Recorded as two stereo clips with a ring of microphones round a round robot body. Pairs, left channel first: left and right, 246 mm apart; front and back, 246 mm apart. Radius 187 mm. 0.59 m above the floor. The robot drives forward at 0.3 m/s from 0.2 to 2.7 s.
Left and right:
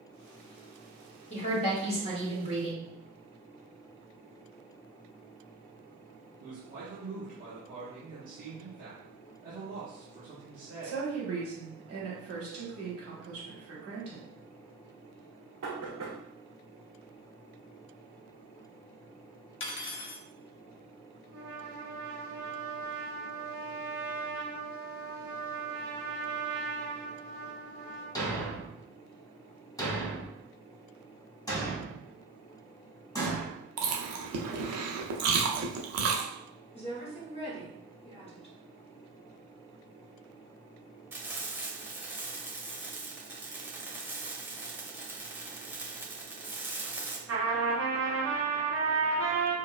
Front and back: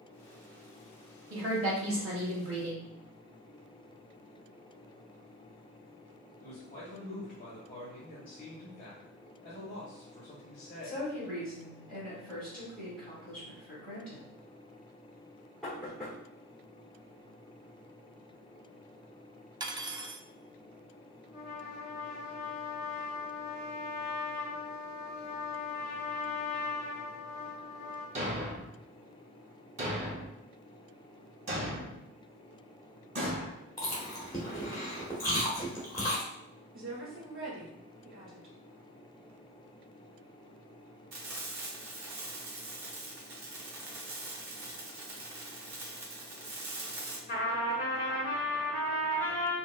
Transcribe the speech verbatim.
He heard Becky's uneven breathing. He was quite unmoved by the parting and seemed, in fact, at a loss for something to say. So he reasoned, and at first took the accomplishment for granted. Is everything ready? He added.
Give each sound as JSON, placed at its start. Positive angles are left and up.
{"t": 1.3, "sound": "a woman speaking", "azimuth_deg": 150, "distance_m": 1.2}
{"t": 6.4, "sound": "a man speaking", "azimuth_deg": -45, "distance_m": 0.8}
{"t": 10.8, "sound": "a woman speaking", "azimuth_deg": -90, "distance_m": 1.5}
{"t": 15.6, "sound": "knocking", "azimuth_deg": -90, "distance_m": 1.2}
{"t": 19.6, "sound": "cutlery clinking", "azimuth_deg": 105, "distance_m": 0.5}
{"t": 21.2, "sound": "a trumpet", "azimuth_deg": -75, "distance_m": 1.5}
{"t": 28.1, "sound": "a thud", "azimuth_deg": 165, "distance_m": 1.5}
{"t": 33.8, "sound": "chewing", "azimuth_deg": -75, "distance_m": 0.6}
{"t": 36.7, "sound": "a woman speaking", "azimuth_deg": 150, "distance_m": 2.0}
{"t": 41.1, "sound": "frying", "azimuth_deg": -175, "distance_m": 1.2}
{"t": 47.3, "sound": "a trumpet", "azimuth_deg": -60, "distance_m": 1.1}